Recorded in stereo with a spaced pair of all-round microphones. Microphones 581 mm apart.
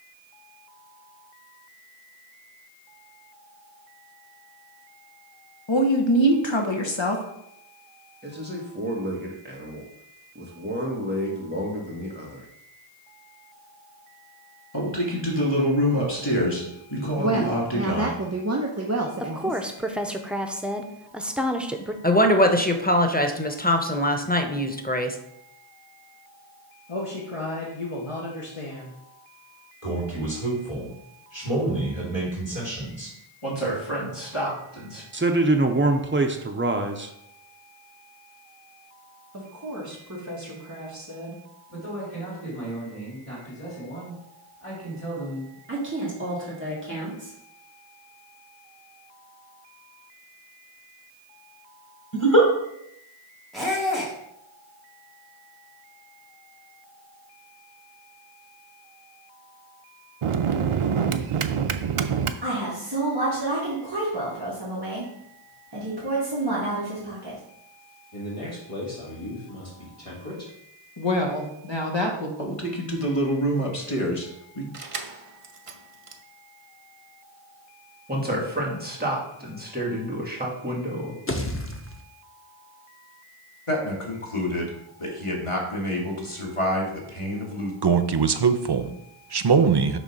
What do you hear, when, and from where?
5.7 s a woman speaking: 55° left (ahead or behind), 0.8 m
8.2 s a man speaking: 20° right (ahead or behind), 1.7 m
14.7 s a man speaking: 50° left (ahead or behind), 2.5 m
17.2 s a woman speaking: 30° right (ahead or behind), 0.6 m
19.2 s a woman speaking: centre (ahead or behind), 0.6 m
22.0 s a woman speaking: 15° left (ahead or behind), 0.7 m
26.9 s a man speaking: 70° left (ahead or behind), 1.0 m
29.8 s a man speaking: 80° left, 4 m
33.4 s a man speaking: 60° left (ahead or behind), 2.5 m
35.1 s a man speaking: 20° right (ahead or behind), 0.6 m
39.3 s a woman speaking: 30° right (ahead or behind), 1.9 m
41.7 s a man speaking: 80° left, 3.5 m
45.7 s a woman speaking: 20° right (ahead or behind), 2 m
52.1 s a giggle: 35° left (ahead or behind), 1.4 m
53.5 s a squeak: centre (ahead or behind), 2 m
60.2 s a bell: 70° right (ahead or behind), 0.5 m
62.4 s a woman speaking: 45° right (ahead or behind), 1.7 m
68.1 s a man speaking: 85° left, 2 m
71.0 s a woman speaking: 55° left (ahead or behind), 1.3 m
72.4 s a man speaking: 80° left, 1.4 m
74.7 s keys jangling: 75° right (ahead or behind), 0.8 m
78.1 s a man speaking: 15° right (ahead or behind), 1.8 m
81.3 s a pop: 25° left (ahead or behind), 0.6 m
83.7 s a man speaking: 65° left (ahead or behind), 1.6 m
87.8 s a man speaking: 50° right (ahead or behind), 0.5 m